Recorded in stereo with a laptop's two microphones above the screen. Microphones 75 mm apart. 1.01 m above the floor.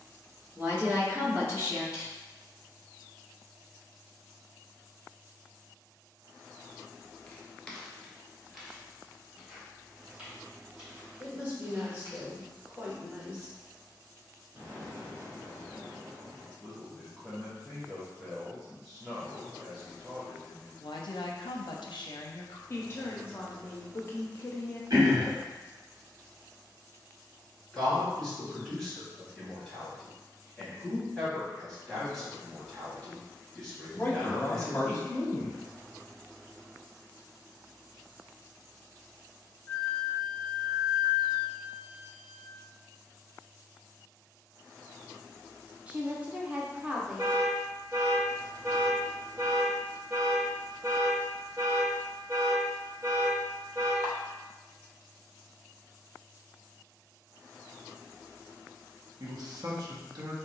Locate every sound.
0.6 s a woman speaking: 30° right (ahead or behind), 1.4 m
1.9 s crushing: 15° right (ahead or behind), 1.0 m
7.3 s footsteps: 15° left (ahead or behind), 1.0 m; by 12.2 s 20° right (ahead or behind), 3 m
11.2 s a woman speaking: 25° right (ahead or behind), 2.0 m
14.6 s an explosion: 30° right (ahead or behind), 1.0 m
16.6 s a man speaking: 10° right (ahead or behind), 0.8 m
20.8 s a woman speaking: 75° left (ahead or behind), 0.5 m
22.7 s a woman speaking: 35° left (ahead or behind), 0.5 m
24.9 s throat clearing: 60° right (ahead or behind), 1.1 m
27.7 s a man speaking: 5° left (ahead or behind), 2.0 m
34.0 s a man speaking: 35° left (ahead or behind), 0.8 m
39.7 s a flute: 20° left (ahead or behind), 0.5 m
45.9 s a woman speaking: 20° right (ahead or behind), 0.7 m
47.2 s an alarm: 45° right (ahead or behind), 0.9 m
54.0 s a camera shutter: 50° right (ahead or behind), 0.6 m
59.2 s a man speaking: 55° right (ahead or behind), 0.6 m